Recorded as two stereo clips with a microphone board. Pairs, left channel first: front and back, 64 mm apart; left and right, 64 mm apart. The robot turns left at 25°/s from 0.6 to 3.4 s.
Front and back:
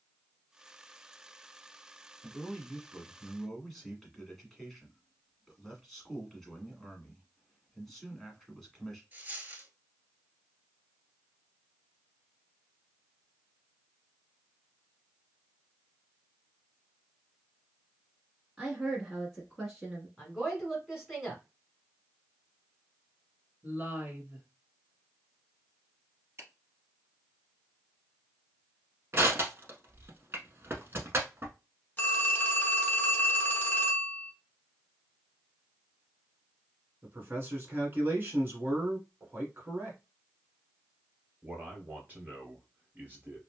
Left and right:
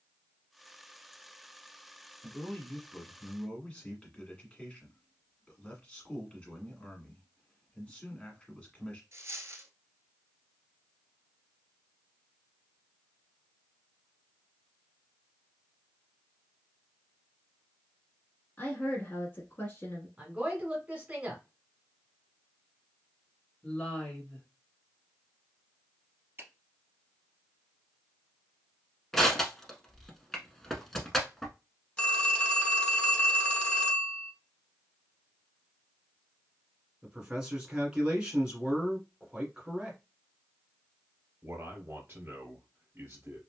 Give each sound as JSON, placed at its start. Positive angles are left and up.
{"t": 2.2, "sound": "a man speaking", "azimuth_deg": 110, "distance_m": 1.4}
{"t": 9.1, "sound": "a dropped coin", "azimuth_deg": -125, "distance_m": 0.7}
{"t": 18.6, "sound": "a woman speaking", "azimuth_deg": 105, "distance_m": 1.1}
{"t": 20.2, "sound": "a woman speaking", "azimuth_deg": -115, "distance_m": 1.5}
{"t": 23.6, "sound": "a woman speaking", "azimuth_deg": 150, "distance_m": 1.3}
{"t": 26.4, "sound": "a finger snap", "azimuth_deg": -140, "distance_m": 2.0}
{"t": 29.1, "sound": "crushing", "azimuth_deg": 170, "distance_m": 0.8}
{"t": 32.0, "sound": "a phone ringing", "azimuth_deg": 35, "distance_m": 1.0}
{"t": 37.0, "sound": "a man speaking", "azimuth_deg": -160, "distance_m": 1.5}
{"t": 41.4, "sound": "a man speaking", "azimuth_deg": -135, "distance_m": 2.0}